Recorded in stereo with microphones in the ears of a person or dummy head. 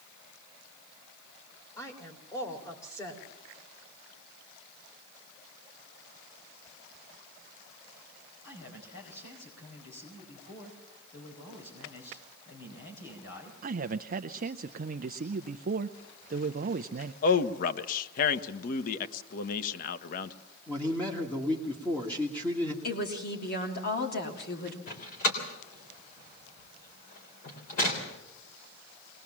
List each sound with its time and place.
1.8 s a woman speaking: 15° left (ahead or behind), 2.5 m
8.4 s a man speaking: 70° left (ahead or behind), 4.5 m
13.6 s a man speaking: 45° right (ahead or behind), 0.5 m
17.2 s a man speaking: 45° left (ahead or behind), 1.1 m
20.7 s a man speaking: 10° left (ahead or behind), 1.7 m
22.8 s a woman speaking: 55° left (ahead or behind), 2.5 m
24.9 s a door slam: 45° left (ahead or behind), 3.5 m